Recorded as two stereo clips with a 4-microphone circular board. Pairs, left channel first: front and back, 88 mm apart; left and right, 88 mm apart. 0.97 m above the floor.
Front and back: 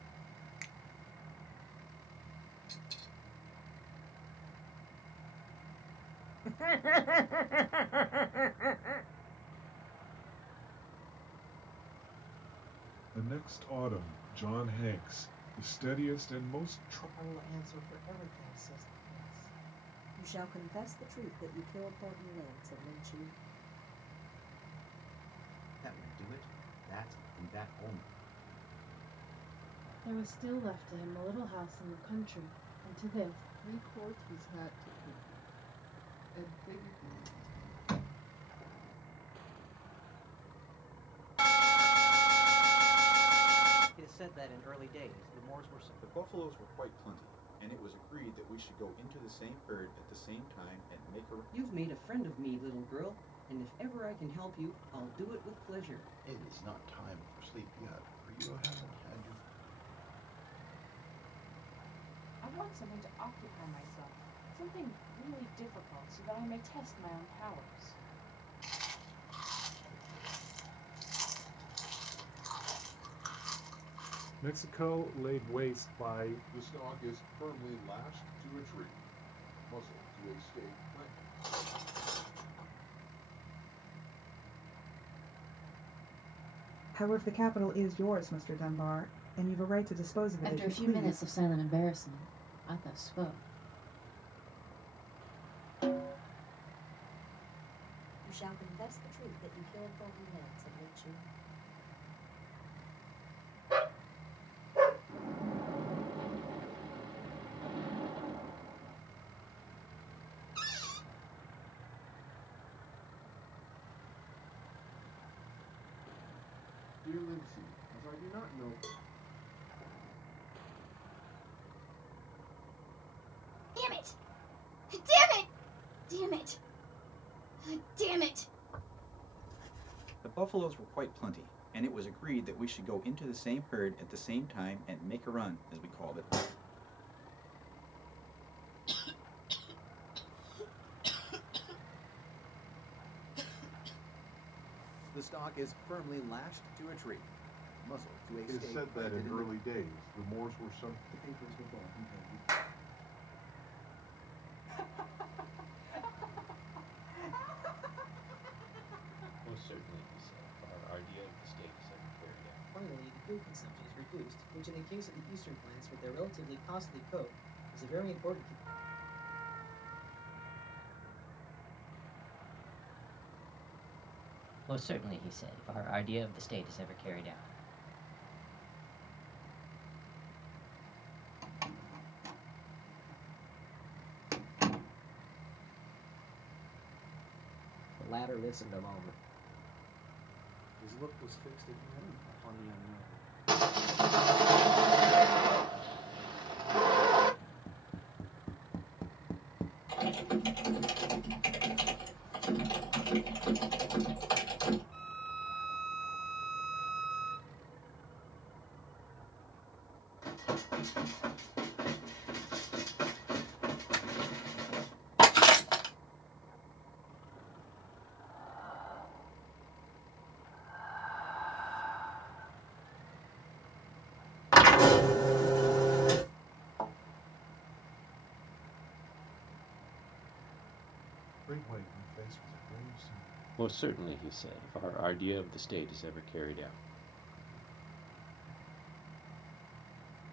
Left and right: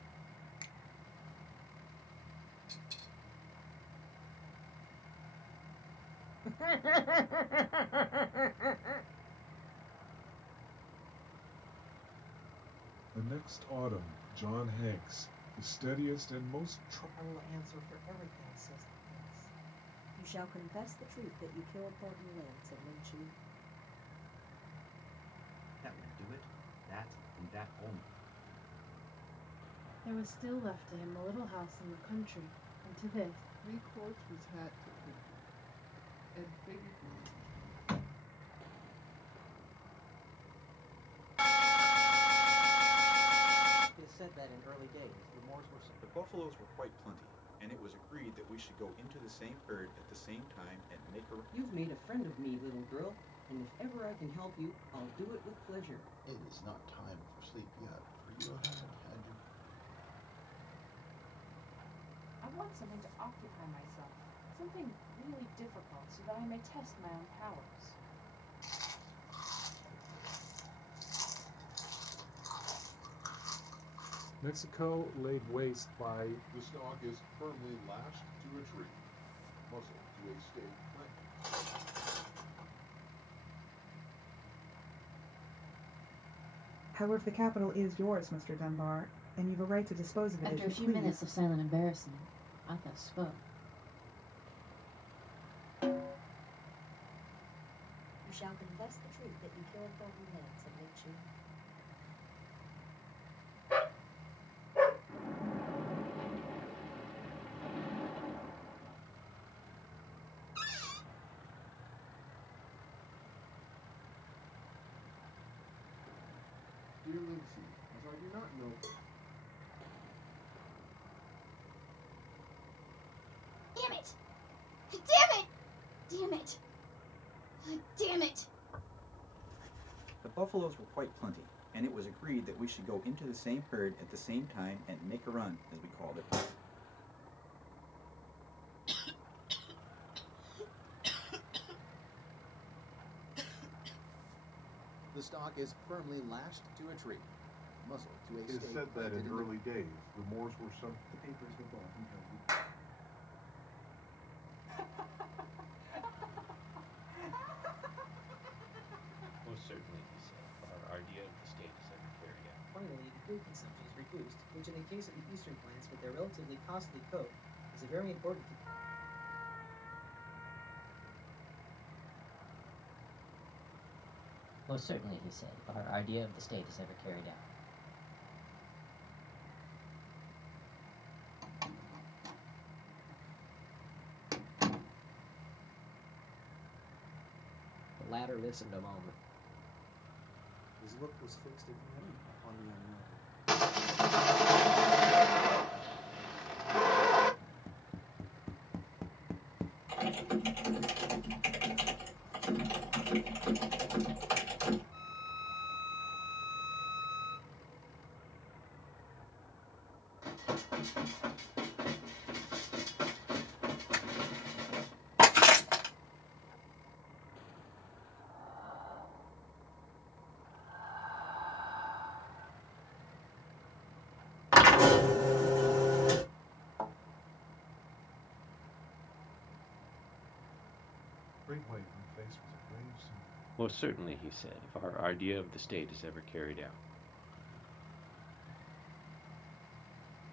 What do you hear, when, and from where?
0.6 s a finger snap: 95° left, 0.6 m
2.7 s a dropped coin: 45° right, 2 m
6.5 s laughter: 55° left, 0.8 m
13.1 s a man speaking: 70° right, 1.6 m
17.2 s a woman speaking: 20° right, 2 m
20.2 s a woman speaking: 145° right, 0.7 m
25.8 s a man speaking: 25° right, 1.5 m
30.1 s a woman speaking: 175° left, 1.2 m
33.6 s a woman speaking: 15° left, 0.6 m
37.0 s a sliding door: 25° right, 1.7 m
41.4 s an alarm: 15° right, 1.7 m
44.0 s a man speaking: 100° right, 0.9 m
46.0 s a man speaking: 5° left, 1.0 m
51.5 s a woman speaking: 145° left, 1.4 m
56.3 s a man speaking: 115° left, 1.4 m
58.4 s a dropped coin: 50° left, 0.7 m
62.4 s a woman speaking: 45° right, 2.5 m
68.6 s chewing: 85° left, 1.0 m
74.4 s a man speaking: 60° left, 0.7 m
76.5 s a man speaking: 50° right, 2.5 m
81.2 s cutlery clinking: 20° right, 2.5 m
86.9 s a woman speaking: 35° right, 0.6 m
90.4 s a woman speaking: 55° right, 3 m
95.8 s a snare drum: 25° right, 1.8 m
98.2 s a woman speaking: 50° right, 3 m
103.7 s a dog barking: 160° left, 1.4 m
105.1 s a splash: 170° left, 1.1 m
110.5 s a cupboard door: 30° right, 2 m
117.0 s a man speaking: 55° right, 1.2 m
118.8 s a cowbell: 70° right, 0.7 m
123.8 s a shout: 130° left, 1.2 m
128.7 s tearing paper: 45° right, 2.5 m
130.2 s a man speaking: 70° right, 0.9 m
136.3 s a gunshot: 45° right, 1.9 m
138.9 s a cough: 10° right, 2 m
145.1 s a man speaking: 55° right, 0.5 m
148.5 s a man speaking: 35° right, 2.5 m
151.1 s a man speaking: 30° right, 2.5 m
152.5 s a clap: 135° right, 0.9 m
154.7 s laughter: 45° right, 3 m
159.4 s a man speaking: 5° right, 1.4 m
162.7 s a man speaking: 30° right, 2.5 m
168.7 s a trumpet: 165° left, 0.7 m
174.7 s a man speaking: 80° left, 1.1 m
181.4 s a door slam: 130° right, 0.6 m
188.0 s a man speaking: straight ahead, 0.6 m
190.8 s a man speaking: 115° left, 0.9 m
193.5 s sawing: 175° right, 1.1 m
197.4 s tapping: 5° left, 0.5 m
199.9 s typing on a keyboard: 35° right, 2.5 m
204.9 s a violin: 100° right, 0.8 m
210.2 s dishes clattering: 50° right, 2 m
213.9 s crushing: 40° right, 1.9 m
218.2 s breathing: 80° right, 0.9 m
224.5 s a drill: 45° right, 2 m
226.8 s a thud: 30° right, 2.5 m
231.5 s a man speaking: 20° right, 2 m
233.6 s a man speaking: 20° left, 0.6 m